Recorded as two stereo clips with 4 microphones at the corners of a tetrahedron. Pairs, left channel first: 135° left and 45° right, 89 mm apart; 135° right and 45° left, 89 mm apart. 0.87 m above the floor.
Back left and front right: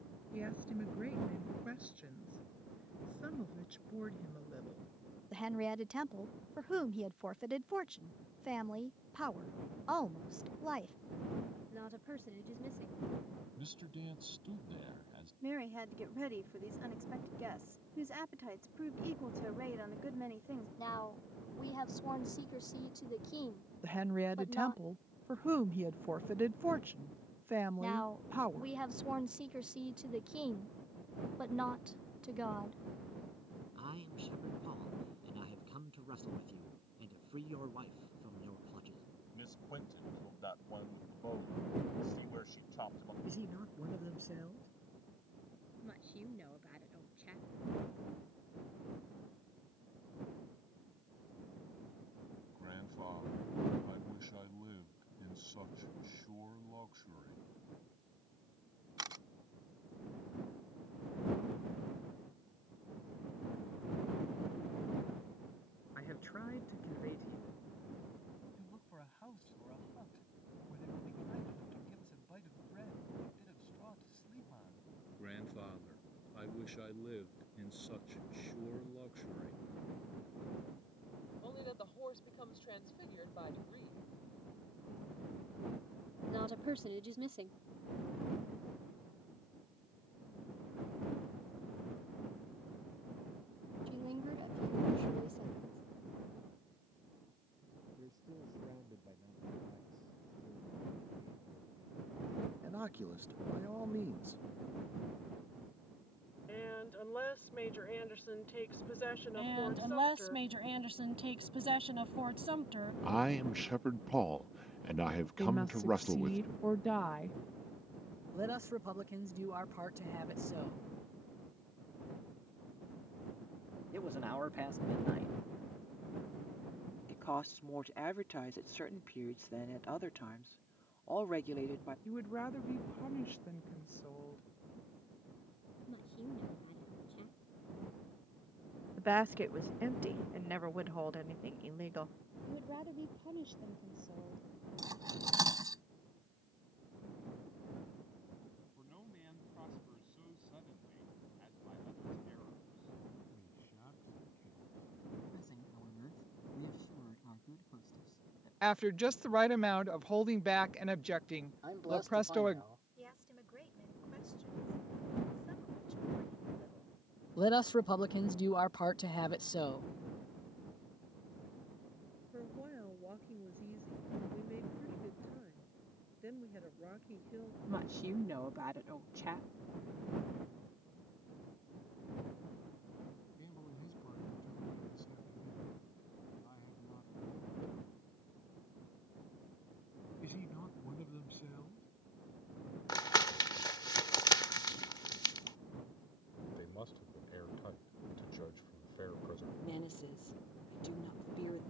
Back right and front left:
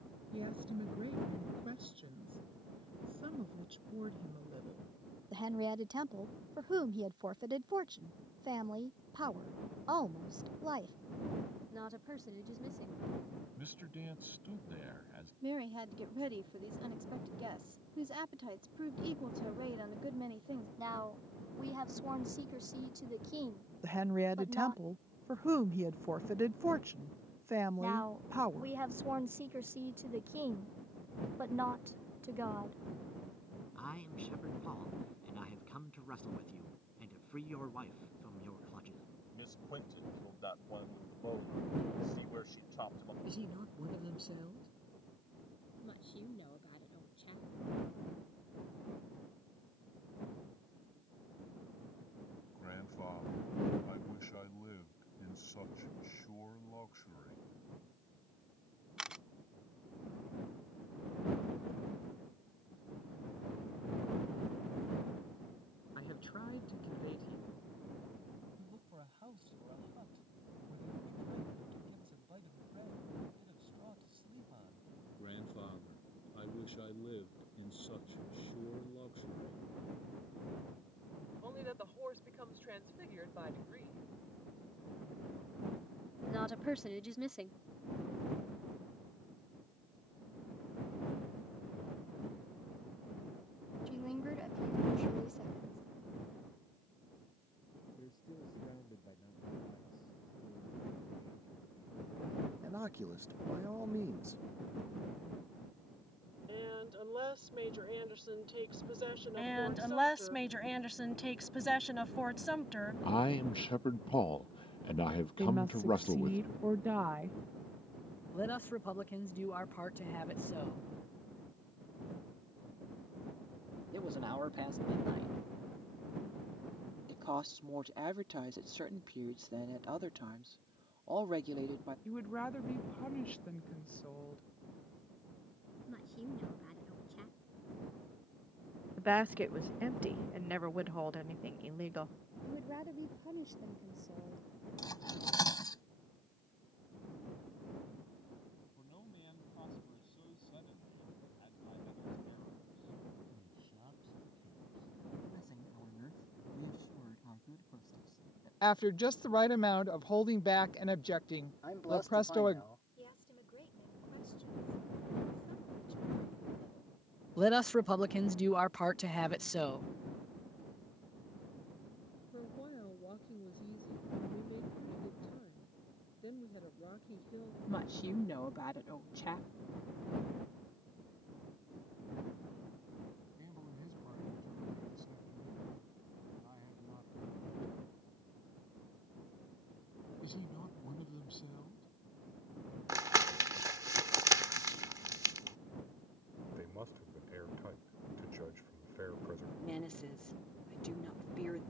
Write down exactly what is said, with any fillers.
He asked him a great many questions, some of which bored him a little. The Henrietta Temple, for whom he had forfeited fortune, family, power, almost life. Not a personage is missing. Mister Dance stood there as Mary had to get ready for these unexpected guests, whose appetites proved equal to a raid on a good many things. Now, we have sworn secrecy to the king. The Henrietta Temple, not... for whom he had forfeited fortune, family, now, power. We have sworn secrecy to the king, but not to God. I am Shepherd Paul, and I have come to wrestle with you, and to free your wife from your clutches. Miss Quinton killed that one with the bow. See where she chopped him up. Is he not one of themselves? Much you know about it, old chap. Grandfather, I wish I lived in such sure luxury. I have tried to convey to you. Look for a house or a hut where there would be light enough to give us a bite of bread and a bit of straw to sleep on. Grandfather, I wish I lived in such sure luxury. Only that the horse becomes transfigured by degrees. Not a personage is missing. She lingered a few short seconds. They're still surrounded by mountain lights. An oculist, by all means. And unless Major Anderson takes possession of and Fort unless Sumter, Major Anderson takes possession of Fort Sumter, I am Shepherd Paul, and I have come to wrestle with you. Or die. Let us Republicans do our part to have it so. It was an hour past midnight. It costs more to advertise at certain periods than at other times, all regulated by... You would rather be punished than consoled. Much you know about it, old chap. The basket was empty and never would hold anything illegal. You would rather be punished than consoled. For no man prospers so suddenly as by other errors. Shops and pressing our mirth, reassured our good hostess. After just the right amount of holding back and objecting, I'm blessed to find out. He asked him a great many questions, some of which bored him a little. Let us Republicans do our part to have it so. For a while, walking was easy, and we made pretty good time. Then we had a rocky hill. Much you know about it, old chap. Campbell and his party returned this afternoon. I have not heard. Is he not one of themselves? They must have been airtight, to judge from fair preservation. Menaces. I do not fear them.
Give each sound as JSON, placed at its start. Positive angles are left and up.
{"t": 0.3, "sound": "a woman speaking", "azimuth_deg": 30}
{"t": 5.3, "sound": "a woman speaking", "azimuth_deg": 35}
{"t": 11.7, "sound": "a woman speaking", "azimuth_deg": 15}
{"t": 13.6, "sound": "a man speaking", "azimuth_deg": -25}
{"t": 15.4, "sound": "a woman speaking", "azimuth_deg": 20}
{"t": 20.8, "sound": "a woman speaking", "azimuth_deg": 90}
{"t": 23.8, "sound": "a woman speaking", "azimuth_deg": 5}
{"t": 27.8, "sound": "a woman speaking", "azimuth_deg": 20}
{"t": 33.8, "sound": "a man speaking", "azimuth_deg": -60}
{"t": 39.3, "sound": "a man speaking", "azimuth_deg": 180}
{"t": 43.2, "sound": "a man speaking", "azimuth_deg": 20}
{"t": 45.8, "sound": "a woman speaking", "azimuth_deg": -120}
{"t": 52.5, "sound": "a man speaking", "azimuth_deg": -85}
{"t": 59.0, "sound": "a camera shutter", "azimuth_deg": -35}
{"t": 66.0, "sound": "a man speaking", "azimuth_deg": -160}
{"t": 68.6, "sound": "a man speaking", "azimuth_deg": 60}
{"t": 75.2, "sound": "a man speaking", "azimuth_deg": -135}
{"t": 81.4, "sound": "a woman speaking", "azimuth_deg": 115}
{"t": 86.3, "sound": "a woman speaking", "azimuth_deg": -40}
{"t": 93.9, "sound": "a woman speaking", "azimuth_deg": -40}
{"t": 98.0, "sound": "a man speaking", "azimuth_deg": -95}
{"t": 102.6, "sound": "a man speaking", "azimuth_deg": 5}
{"t": 106.5, "sound": "a woman speaking", "azimuth_deg": 65}
{"t": 109.4, "sound": "a woman speaking", "azimuth_deg": -45}
{"t": 113.0, "sound": "a man speaking", "azimuth_deg": -135}
{"t": 115.4, "sound": "a woman speaking", "azimuth_deg": 60}
{"t": 118.3, "sound": "a man speaking", "azimuth_deg": -80}
{"t": 123.9, "sound": "a man speaking", "azimuth_deg": 20}
{"t": 127.1, "sound": "a woman speaking", "azimuth_deg": 70}
{"t": 132.1, "sound": "a woman speaking", "azimuth_deg": 165}
{"t": 135.9, "sound": "a woman speaking", "azimuth_deg": 135}
{"t": 139.0, "sound": "a woman speaking", "azimuth_deg": -5}
{"t": 142.5, "sound": "a woman speaking", "azimuth_deg": -5}
{"t": 144.8, "sound": "cutlery clinking", "azimuth_deg": -90}
{"t": 148.8, "sound": "a man speaking", "azimuth_deg": -120}
{"t": 153.3, "sound": "a man speaking", "azimuth_deg": 70}
{"t": 155.3, "sound": "a man speaking", "azimuth_deg": 180}
{"t": 158.6, "sound": "a woman speaking", "azimuth_deg": -125}
{"t": 161.6, "sound": "a man speaking", "azimuth_deg": -85}
{"t": 163.0, "sound": "a woman speaking", "azimuth_deg": -125}
{"t": 167.4, "sound": "a man speaking", "azimuth_deg": 140}
{"t": 172.3, "sound": "a woman speaking", "azimuth_deg": -115}
{"t": 177.7, "sound": "a woman speaking", "azimuth_deg": -95}
{"t": 183.4, "sound": "a man speaking", "azimuth_deg": 90}
{"t": 190.2, "sound": "a man speaking", "azimuth_deg": -155}
{"t": 192.9, "sound": "crumpling", "azimuth_deg": 95}
{"t": 196.4, "sound": "a man speaking", "azimuth_deg": 100}
{"t": 199.6, "sound": "a woman speaking", "azimuth_deg": 145}